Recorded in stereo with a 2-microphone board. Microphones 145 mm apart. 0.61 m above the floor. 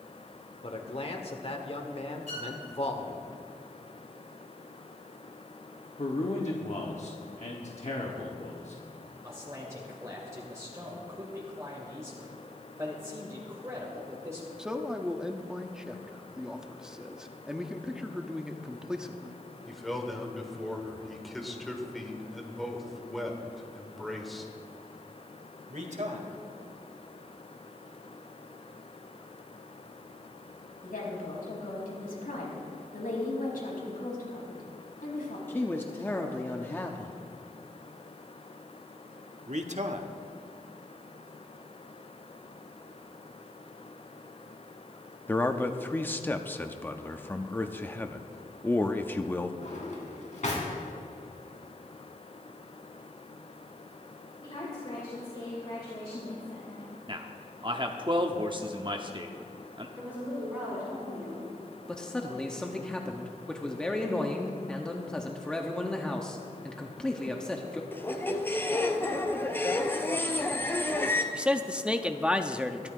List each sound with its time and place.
0.6 s a man speaking: 45° left (ahead or behind), 1.5 m
2.3 s a violin: 50° right (ahead or behind), 4.5 m
6.0 s a man speaking: 50° left (ahead or behind), 1.4 m
9.2 s a man speaking: 20° right (ahead or behind), 2 m
14.6 s a man speaking: 5° right (ahead or behind), 0.9 m
19.7 s a man speaking: centre (ahead or behind), 1.8 m
25.7 s a man speaking: 55° right (ahead or behind), 2.5 m
30.8 s a woman speaking: 75° left (ahead or behind), 4 m
35.5 s a man speaking: 15° left (ahead or behind), 0.8 m
39.5 s a man speaking: 55° right (ahead or behind), 1.1 m
45.3 s a man speaking: 15° left (ahead or behind), 0.7 m
49.6 s a drawer: 55° left (ahead or behind), 3.5 m
54.4 s a woman speaking: 40° left (ahead or behind), 2.5 m
57.1 s a man speaking: 35° right (ahead or behind), 0.8 m
60.0 s a woman speaking: 15° right (ahead or behind), 5.5 m
61.9 s a man speaking: 5° left (ahead or behind), 1.0 m
67.9 s a squeak: 15° left (ahead or behind), 1.1 m
71.3 s a man speaking: 10° right (ahead or behind), 0.6 m